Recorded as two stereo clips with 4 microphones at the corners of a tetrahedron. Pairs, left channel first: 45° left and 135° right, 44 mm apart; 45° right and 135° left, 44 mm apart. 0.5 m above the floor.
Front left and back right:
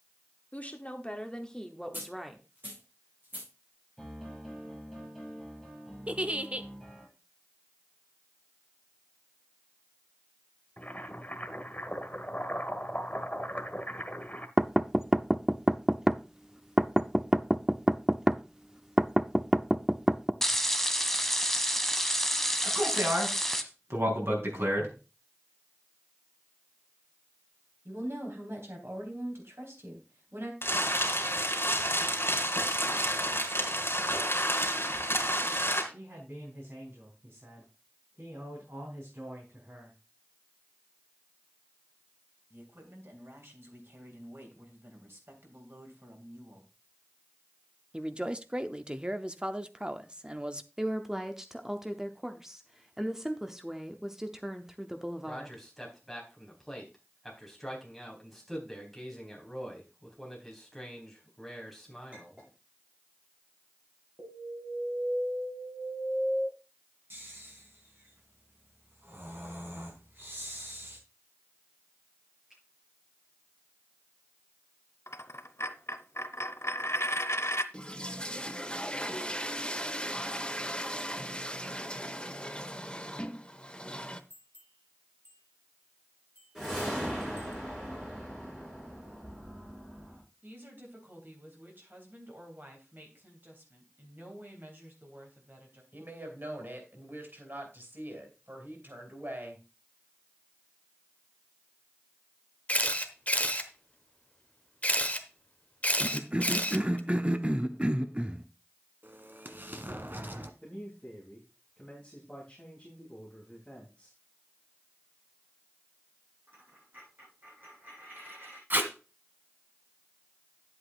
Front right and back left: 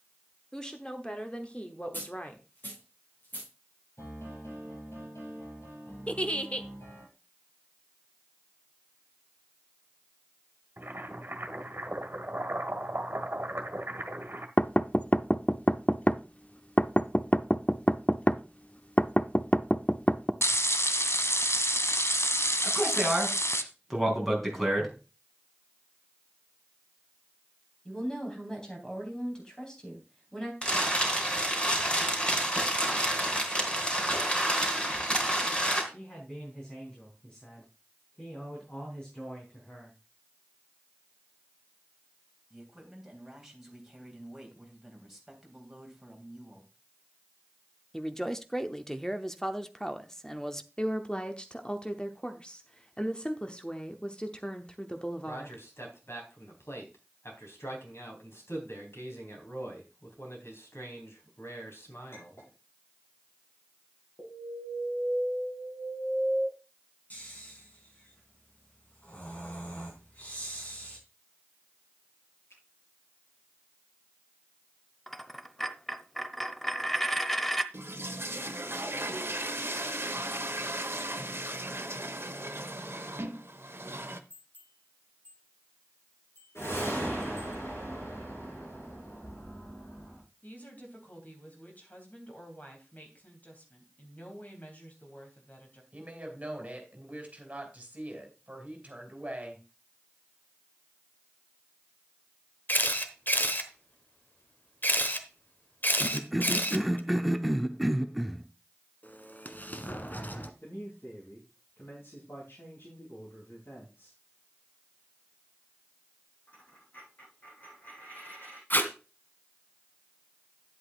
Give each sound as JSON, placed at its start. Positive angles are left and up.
{"t": 0.5, "sound": "a woman speaking", "azimuth_deg": 15, "distance_m": 1.4}
{"t": 1.9, "sound": "a dropped coin", "azimuth_deg": -95, "distance_m": 6.0}
{"t": 4.0, "sound": "a piano", "azimuth_deg": -40, "distance_m": 8.5}
{"t": 6.1, "sound": "a giggle", "azimuth_deg": -90, "distance_m": 0.8}
{"t": 10.8, "sound": "boiling", "azimuth_deg": 95, "distance_m": 1.6}
{"t": 14.6, "sound": "knocking", "azimuth_deg": -65, "distance_m": 0.5}
{"t": 20.4, "sound": "frying", "azimuth_deg": -40, "distance_m": 0.9}
{"t": 22.6, "sound": "a man speaking", "azimuth_deg": -135, "distance_m": 4.0}
{"t": 27.9, "sound": "a woman speaking", "azimuth_deg": -120, "distance_m": 3.5}
{"t": 30.6, "sound": "crumpling", "azimuth_deg": 20, "distance_m": 2.5}
{"t": 35.9, "sound": "a man speaking", "azimuth_deg": -105, "distance_m": 4.5}
{"t": 42.5, "sound": "a man speaking", "azimuth_deg": -145, "distance_m": 3.0}
{"t": 47.9, "sound": "a man speaking", "azimuth_deg": -105, "distance_m": 0.7}
{"t": 50.8, "sound": "a woman speaking", "azimuth_deg": -70, "distance_m": 0.9}
{"t": 55.2, "sound": "a man speaking", "azimuth_deg": -45, "distance_m": 3.5}
{"t": 62.1, "sound": "a clink", "azimuth_deg": -75, "distance_m": 8.0}
{"t": 64.2, "sound": "an alarm", "azimuth_deg": -135, "distance_m": 3.5}
{"t": 67.1, "sound": "snoring", "azimuth_deg": -100, "distance_m": 4.0}
{"t": 72.5, "sound": "a finger snap", "azimuth_deg": -60, "distance_m": 7.0}
{"t": 75.1, "sound": "a dropped coin", "azimuth_deg": 40, "distance_m": 0.7}
{"t": 77.7, "sound": "a toilet flushing", "azimuth_deg": 110, "distance_m": 0.9}
{"t": 84.3, "sound": "a bell", "azimuth_deg": -90, "distance_m": 9.0}
{"t": 86.5, "sound": "a whoosh", "azimuth_deg": -55, "distance_m": 8.0}
{"t": 90.4, "sound": "a woman speaking", "azimuth_deg": -100, "distance_m": 3.5}
{"t": 95.9, "sound": "a woman speaking", "azimuth_deg": -170, "distance_m": 3.5}
{"t": 102.7, "sound": "a camera shutter", "azimuth_deg": -10, "distance_m": 1.1}
{"t": 106.0, "sound": "a cough", "azimuth_deg": -135, "distance_m": 0.7}
{"t": 109.0, "sound": "an explosion", "azimuth_deg": -95, "distance_m": 1.1}
{"t": 110.6, "sound": "a man speaking", "azimuth_deg": -30, "distance_m": 3.5}
{"t": 116.5, "sound": "a dropped coin", "azimuth_deg": -95, "distance_m": 6.0}
{"t": 118.7, "sound": "tape being pulled", "azimuth_deg": -95, "distance_m": 1.3}